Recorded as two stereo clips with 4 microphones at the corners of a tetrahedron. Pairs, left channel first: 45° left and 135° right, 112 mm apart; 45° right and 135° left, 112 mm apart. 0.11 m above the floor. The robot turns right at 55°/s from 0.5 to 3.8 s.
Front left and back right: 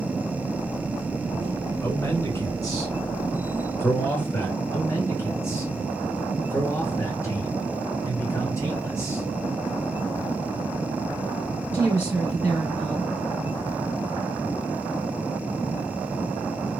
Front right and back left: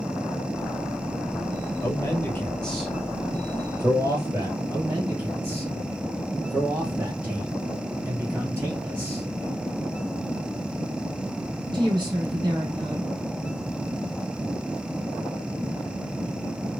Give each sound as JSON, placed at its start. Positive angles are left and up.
{"t": 1.8, "sound": "a man speaking", "azimuth_deg": -15, "distance_m": 1.4}
{"t": 4.7, "sound": "a man speaking", "azimuth_deg": 80, "distance_m": 1.8}
{"t": 11.7, "sound": "a woman speaking", "azimuth_deg": 160, "distance_m": 1.6}